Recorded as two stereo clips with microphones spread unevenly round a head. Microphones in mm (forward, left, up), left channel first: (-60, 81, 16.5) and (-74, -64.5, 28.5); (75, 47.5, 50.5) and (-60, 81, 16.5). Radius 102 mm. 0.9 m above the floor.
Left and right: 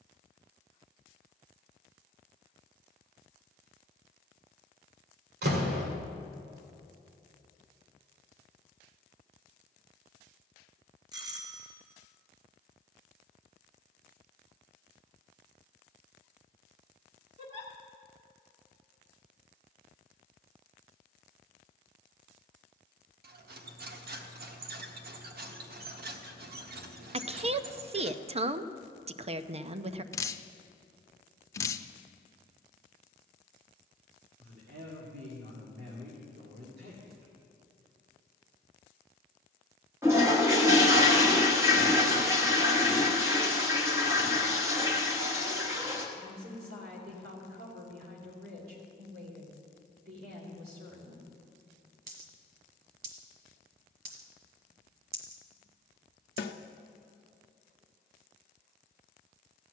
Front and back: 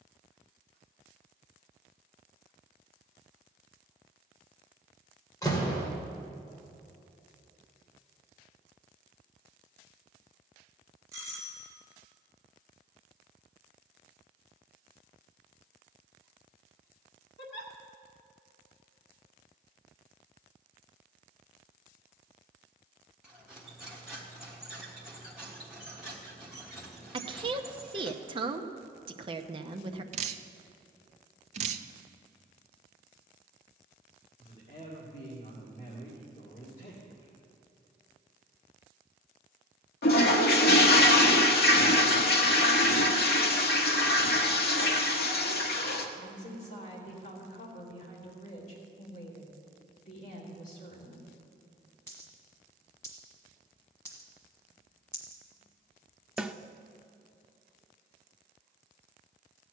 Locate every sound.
5.4 s a door slam: 85° right, 1.9 m
11.1 s a doorbell: 150° right, 1.9 m
17.4 s a giggle: 25° right, 1.7 m
23.2 s cutlery clinking: 105° right, 1.2 m
27.1 s a woman speaking: 145° right, 0.7 m
30.1 s dripping: 145° left, 0.6 m
34.4 s a man speaking: 70° right, 2 m
40.0 s a toilet flushing: 20° right, 1.2 m
46.2 s a woman speaking: 65° right, 3 m
52.1 s a dropped coin: 85° right, 1.5 m
56.4 s a snare drum: 80° left, 0.7 m